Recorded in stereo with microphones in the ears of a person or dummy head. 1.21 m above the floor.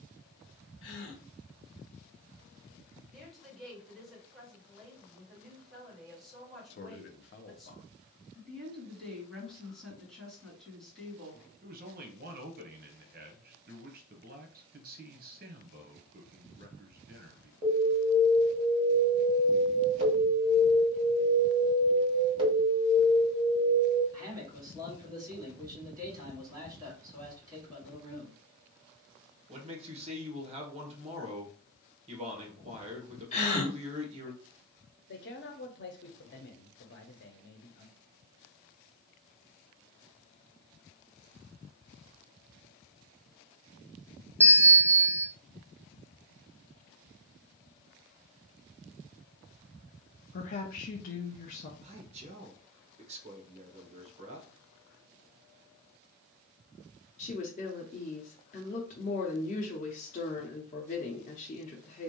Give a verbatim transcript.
Near to the gate, it is at present laden with a new felony of so much weight. At the end of the day, Remsen sent the chestnut to his stable. There was only one opening in the hedge, through which the blacks could see Sambo cooking Wrecker's dinner. A hammock was slung from the ceiling, which in the daytime was lashed up so as to take but little room. What makes you say you will have one tomorrow? Yvonne inquired with a peculiar ear. They care not what place we put them in, provided they may be up. Perhaps you do yourself. By Joe, exclaimed Ned under his breath. She was ill at ease, and looked more than usually stern and forbidding as she entered the hay.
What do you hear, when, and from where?
0.8 s a gasp: 65° left (ahead or behind), 1.2 m
3.1 s a woman speaking: 5° left (ahead or behind), 1.9 m
6.7 s a man speaking: 60° left (ahead or behind), 0.7 m
8.3 s a woman speaking: centre (ahead or behind), 2 m
11.6 s a man speaking: 45° right (ahead or behind), 0.8 m
17.6 s an alarm: 30° right (ahead or behind), 2 m
24.1 s a man speaking: 20° right (ahead or behind), 2.5 m
29.5 s a man speaking: 35° right (ahead or behind), 1.6 m
33.3 s a gasp: 40° left (ahead or behind), 1.5 m
35.1 s a man speaking: 55° left (ahead or behind), 0.9 m
44.4 s a bell: 10° right (ahead or behind), 0.8 m
50.3 s a woman speaking: 50° left (ahead or behind), 0.6 m
51.8 s a man speaking: 35° right (ahead or behind), 1.3 m
57.2 s a woman speaking: 35° left (ahead or behind), 0.7 m